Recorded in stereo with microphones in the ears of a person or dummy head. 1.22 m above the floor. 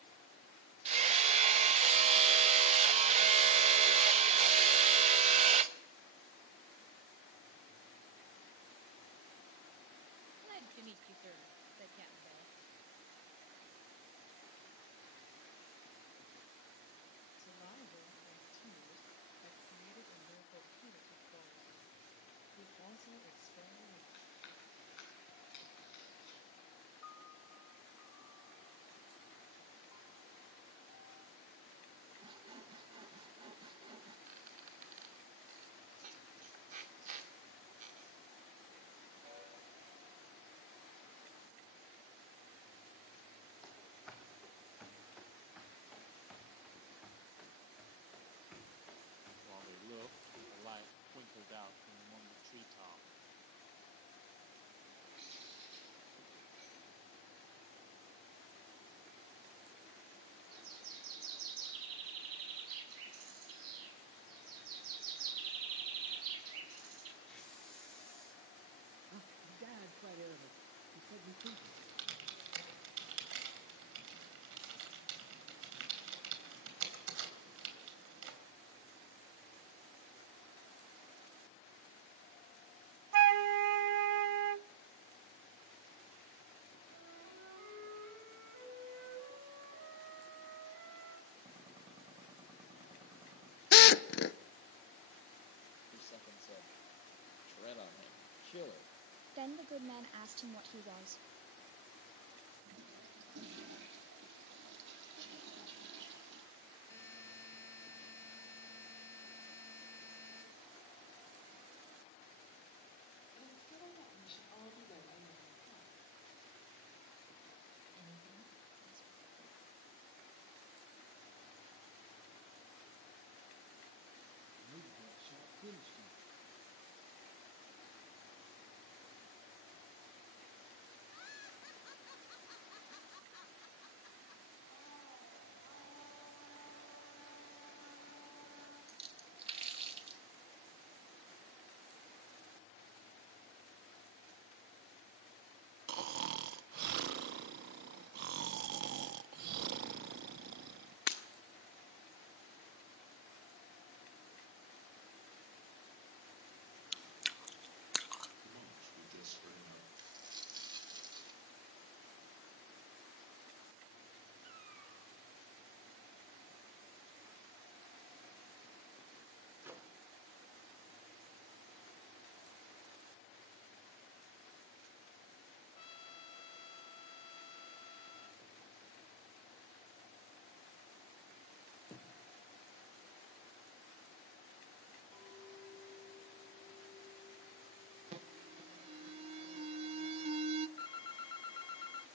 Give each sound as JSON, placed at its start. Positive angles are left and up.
{"t": 0.8, "sound": "hammering", "side_deg": -30, "distance_m": 0.9}
{"t": 10.4, "sound": "a woman speaking", "side_deg": -40, "distance_m": 0.8}
{"t": 17.4, "sound": "a woman speaking", "side_deg": 40, "distance_m": 1.8}
{"t": 24.1, "sound": "chewing", "side_deg": 60, "distance_m": 9.5}
{"t": 27.0, "sound": "a piano", "side_deg": 85, "distance_m": 5.0}
{"t": 32.2, "sound": "sawing", "side_deg": -25, "distance_m": 0.8}
{"t": 34.3, "sound": "a squeak", "side_deg": -40, "distance_m": 2.0}
{"t": 39.2, "sound": "a piano", "side_deg": -35, "distance_m": 9.5}
{"t": 43.6, "sound": "running footsteps", "side_deg": 5, "distance_m": 4.0}
{"t": 49.5, "sound": "a man speaking", "side_deg": -20, "distance_m": 0.6}
{"t": 54.8, "sound": "a bird", "side_deg": -30, "distance_m": 8.0}
{"t": 60.5, "sound": "a bird", "side_deg": -85, "distance_m": 6.0}
{"t": 67.3, "sound": "a hiss", "side_deg": 5, "distance_m": 4.5}
{"t": 69.1, "sound": "a man speaking", "side_deg": -55, "distance_m": 0.8}
{"t": 71.4, "sound": "typing on a keyboard", "side_deg": -75, "distance_m": 4.0}
{"t": 83.1, "sound": "a flute", "side_deg": -60, "distance_m": 0.5}
{"t": 86.9, "sound": "a flute", "side_deg": -55, "distance_m": 7.5}
{"t": 91.5, "sound": "a gunshot", "side_deg": -20, "distance_m": 6.0}
{"t": 93.7, "sound": "a drill", "side_deg": 50, "distance_m": 0.7}
{"t": 95.9, "sound": "a man speaking", "side_deg": 30, "distance_m": 1.1}
{"t": 99.4, "sound": "a woman speaking", "side_deg": -30, "distance_m": 0.6}
{"t": 102.7, "sound": "a toilet flushing", "side_deg": -65, "distance_m": 6.5}
{"t": 106.9, "sound": "a buzzer", "side_deg": 15, "distance_m": 4.5}
{"t": 113.3, "sound": "a woman speaking", "side_deg": 30, "distance_m": 4.0}
{"t": 118.0, "sound": "a woman speaking", "side_deg": -30, "distance_m": 5.5}
{"t": 124.6, "sound": "a man speaking", "side_deg": -30, "distance_m": 1.6}
{"t": 131.1, "sound": "laughter", "side_deg": 70, "distance_m": 1.4}
{"t": 134.6, "sound": "a blender", "side_deg": -60, "distance_m": 7.5}
{"t": 138.9, "sound": "a splash", "side_deg": -30, "distance_m": 1.8}
{"t": 145.9, "sound": "snoring", "side_deg": -55, "distance_m": 0.6}
{"t": 151.1, "sound": "breaking glass", "side_deg": 55, "distance_m": 1.5}
{"t": 156.9, "sound": "chewing", "side_deg": 0, "distance_m": 0.5}
{"t": 158.4, "sound": "a man speaking", "side_deg": -80, "distance_m": 3.0}
{"t": 160.0, "sound": "a dropped coin", "side_deg": -20, "distance_m": 1.6}
{"t": 164.4, "sound": "a cat meowing", "side_deg": -45, "distance_m": 4.5}
{"t": 169.6, "sound": "a microwave", "side_deg": -5, "distance_m": 0.6}
{"t": 175.8, "sound": "a trumpet", "side_deg": 25, "distance_m": 0.6}
{"t": 181.9, "sound": "a thud", "side_deg": 10, "distance_m": 4.0}
{"t": 185.1, "sound": "a clink", "side_deg": 90, "distance_m": 6.5}
{"t": 188.1, "sound": "an alarm", "side_deg": -35, "distance_m": 0.8}
{"t": 190.8, "sound": "a phone ringing", "side_deg": 25, "distance_m": 0.6}